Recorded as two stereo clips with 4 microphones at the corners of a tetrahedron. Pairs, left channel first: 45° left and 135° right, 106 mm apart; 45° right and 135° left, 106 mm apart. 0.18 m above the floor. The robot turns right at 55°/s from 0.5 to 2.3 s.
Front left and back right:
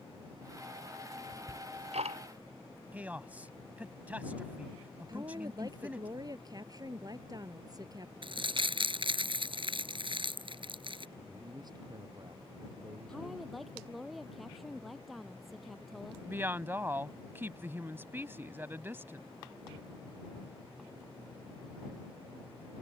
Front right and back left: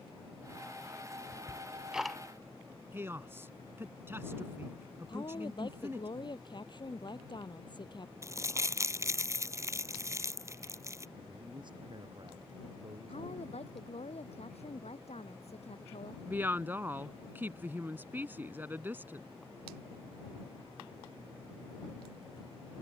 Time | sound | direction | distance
1.5 | ticking | 165° right | ?
2.9 | a man speaking | 170° left | ?
5.1 | a woman speaking | 85° right | ?
8.2 | crumpling | 165° right | ?
11.2 | a woman speaking | 175° left | ?
13.1 | a woman speaking | 45° right | ?
16.2 | a woman speaking | straight behind | ?